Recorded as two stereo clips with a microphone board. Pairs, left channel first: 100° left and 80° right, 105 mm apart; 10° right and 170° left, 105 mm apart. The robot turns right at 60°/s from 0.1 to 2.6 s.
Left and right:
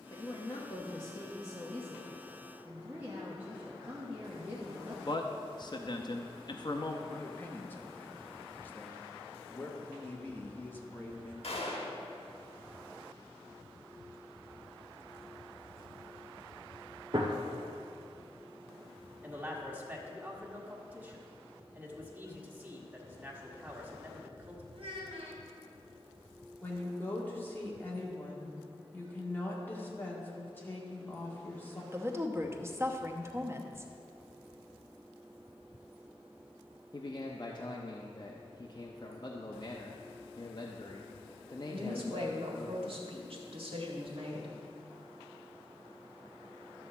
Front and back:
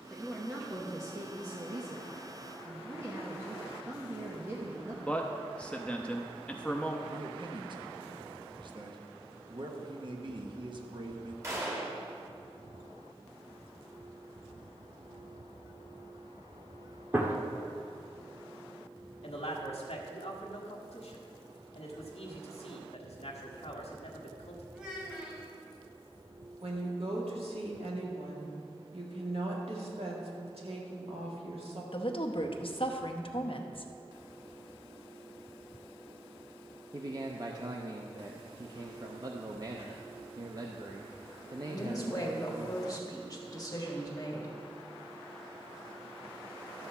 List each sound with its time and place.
0.1 s a woman speaking: 70° left, 1.1 m; by 5.0 s 140° right, 1.1 m
5.1 s a man speaking: 65° left, 0.6 m
7.1 s a man speaking: 165° left, 1.0 m
11.4 s a gunshot: 105° left, 1.4 m
17.1 s a gunshot: 120° right, 1.2 m
19.2 s a man speaking: 5° right, 1.6 m
24.7 s a child speaking: 105° right, 2.5 m
26.6 s a woman speaking: 170° left, 1.9 m
31.9 s a woman speaking: 20° right, 0.9 m
36.9 s a man speaking: 130° left, 0.6 m
41.7 s a woman speaking: 65° right, 1.7 m